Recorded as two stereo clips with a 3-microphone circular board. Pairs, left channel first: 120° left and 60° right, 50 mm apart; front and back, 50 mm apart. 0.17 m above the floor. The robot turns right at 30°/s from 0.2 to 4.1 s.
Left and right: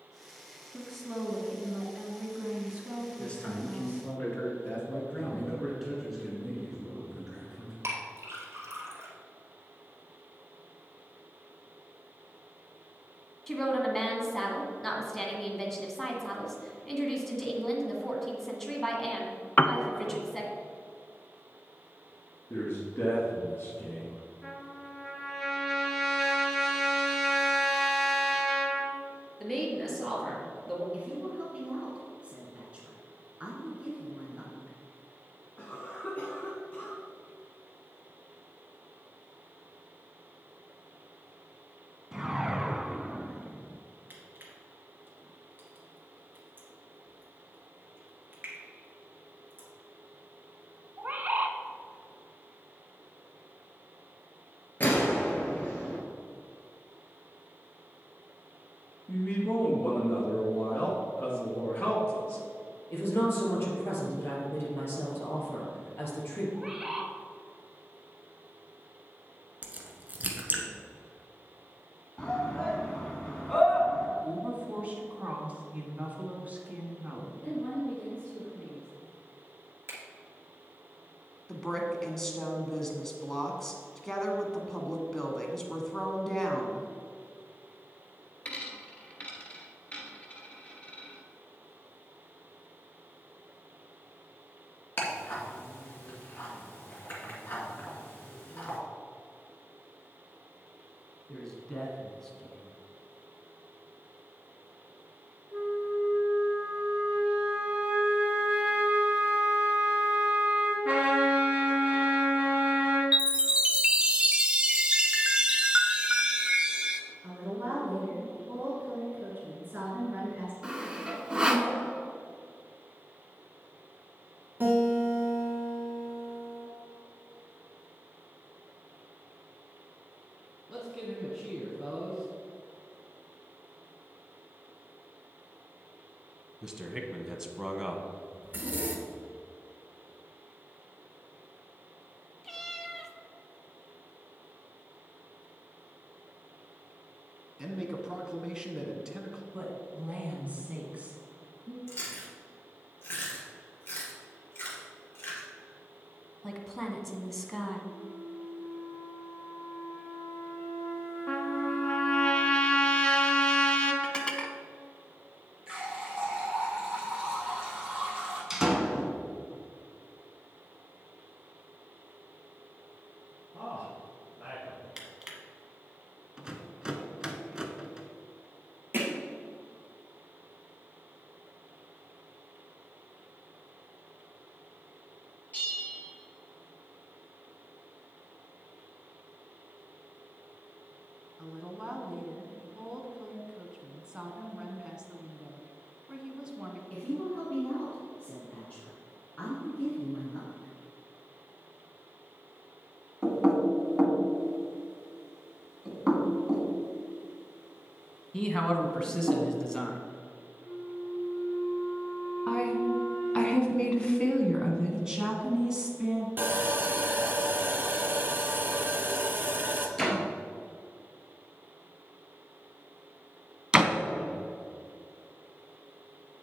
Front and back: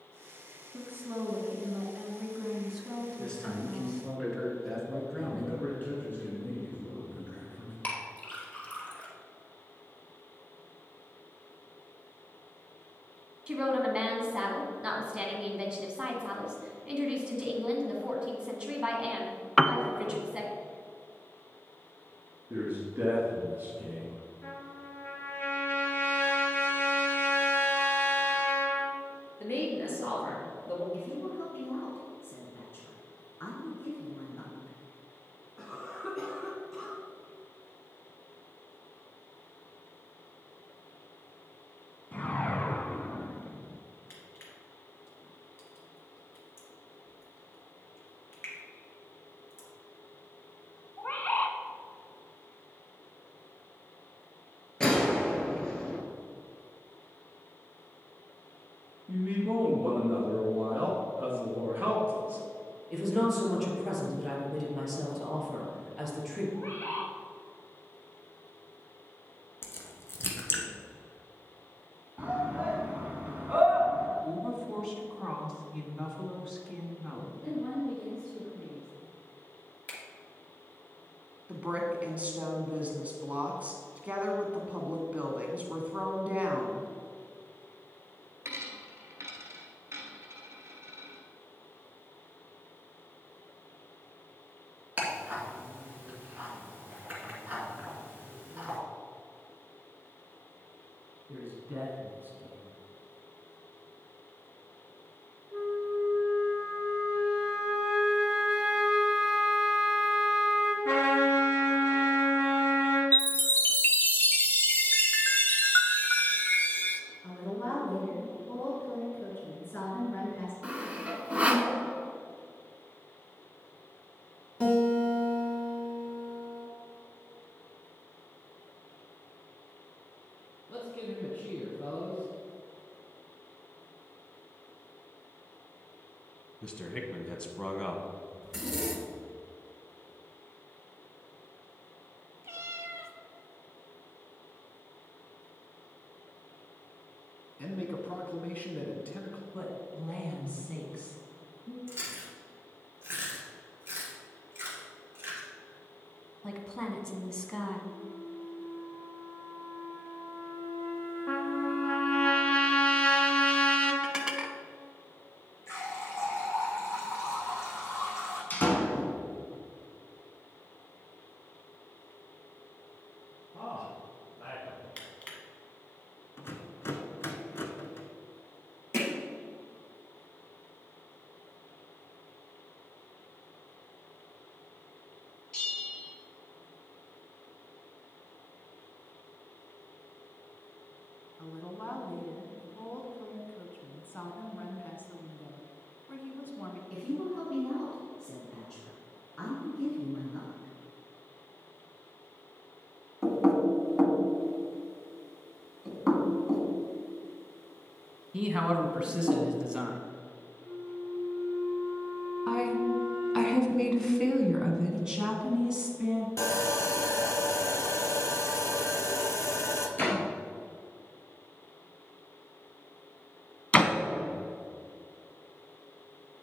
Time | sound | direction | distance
0.7 | a woman speaking | 160° right | 1.8 m
3.2 | a man speaking | 60° left | 2.5 m
5.1 | a man speaking | 30° left | 2.0 m
7.8 | a clink | 55° right | 2 m
13.5 | a woman speaking | 170° right | 1.6 m
19.6 | a piano | 85° left | 0.5 m
22.5 | a man speaking | 140° left | 2 m
24.4 | a trumpet | 35° left | 1.2 m
29.4 | a woman speaking | 35° left | 2.5 m
30.9 | a woman speaking | straight ahead | 1.9 m
35.6 | a cough | 85° left | 1.4 m
42.1 | a whoosh | 10° left | 0.6 m
44.1 | crushing | 20° right | 2 m
51.0 | a bird | 30° right | 0.7 m
54.8 | a gunshot | 75° left | 1.8 m
59.1 | a man speaking | 135° left | 2.5 m
62.9 | a woman speaking | 90° left | 3 m
66.5 | a bird | 20° left | 0.9 m
69.6 | a crack | 15° right | 1.3 m
72.2 | a shout | 175° left | 1.5 m
74.2 | a woman speaking | 80° right | 1.4 m
77.4 | a woman speaking | 70° left | 2.5 m
79.9 | a finger snap | 50° right | 2 m
81.5 | a woman speaking | 170° right | 1.3 m
88.5 | a dropped coin | 175° left | 1.5 m
95.0 | ticking | 135° left | 2 m
101.3 | a man speaking | 170° right | 1.9 m
105.5 | a flute | 105° right | 1.5 m
110.8 | a trumpet | straight ahead | 2.5 m
113.1 | a chime | straight ahead | 0.6 m
117.2 | a woman speaking | 25° right | 2.0 m
120.6 | sawing | 125° right | 1.1 m
124.6 | a guitar | 50° right | 2 m
130.7 | a man speaking | 15° left | 1.3 m
136.6 | a man speaking | 5° right | 1.0 m
138.4 | a zipper | 95° right | 1.4 m
142.4 | a cat meowing | 155° right | 0.7 m
147.6 | a man speaking | 10° left | 1.2 m
149.5 | a woman speaking | 35° right | 1.7 m
151.9 | chewing | 145° left | 3 m
156.4 | a woman speaking | 45° left | 1.1 m
157.9 | a flute | 165° left | 2 m
161.3 | a trumpet | 55° left | 0.8 m
164.0 | dishes clattering | 135° left | 0.7 m
165.7 | a running tap | 15° left | 3 m
168.5 | a door slam | 15° left | 1.2 m
173.5 | a man speaking | 10° left | 2 m
175.0 | crushing | 5° left | 1.5 m
176.4 | a rattle | 10° left | 0.8 m
178.9 | hammering | 20° right | 2.5 m
185.5 | a bell | 75° left | 3 m
191.4 | a woman speaking | 5° left | 1.2 m
196.9 | a woman speaking | 70° left | 1.8 m
203.2 | knocking | 105° right | 1.3 m
208.3 | a man speaking | 160° left | 1.0 m
210.6 | a flute | 125° left | 1.4 m
212.5 | a woman speaking | 75° left | 1.3 m
214.9 | a woman speaking | 120° right | 1.1 m
216.4 | sawing | 15° right | 0.9 m
220.0 | a door slam | 45° left | 2.5 m
223.7 | a door slam | 15° right | 0.8 m